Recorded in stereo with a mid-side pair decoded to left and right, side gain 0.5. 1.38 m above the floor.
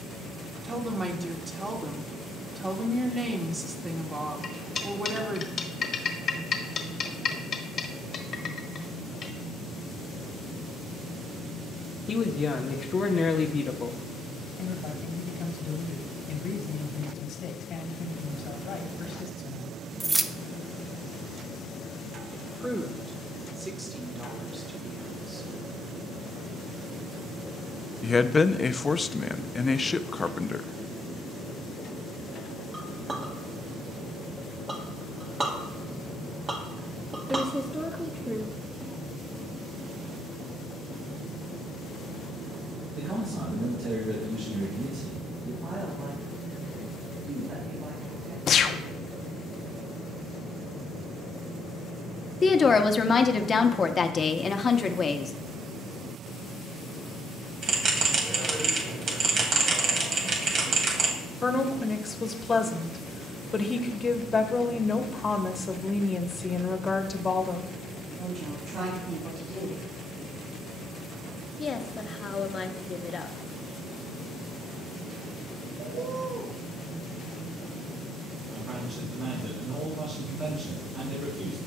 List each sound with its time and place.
0.6 s a woman speaking: 25° right, 1.9 m
4.4 s cutlery clinking: 45° left, 1.4 m
12.1 s a man speaking: 40° left, 0.9 m
14.6 s a man speaking: 65° left, 1.6 m
20.0 s keys jangling: 20° right, 0.7 m
22.3 s a woman speaking: 10° right, 1.2 m
28.0 s a man speaking: 25° left, 0.6 m
32.7 s a clink: 30° right, 1.5 m
37.3 s a woman speaking: 5° right, 0.9 m
42.9 s a man speaking: 60° right, 3.5 m
45.6 s a woman speaking: 35° right, 4 m
48.5 s a gunshot: 55° left, 0.7 m
52.4 s a woman speaking: 35° left, 1.0 m
57.6 s a bell: 55° right, 2.5 m
61.4 s a woman speaking: 30° left, 1.4 m
68.2 s a woman speaking: 55° right, 5 m
71.6 s a woman speaking: 35° left, 1.0 m
75.8 s a bird: 65° right, 2.5 m
78.5 s a man speaking: 50° right, 5 m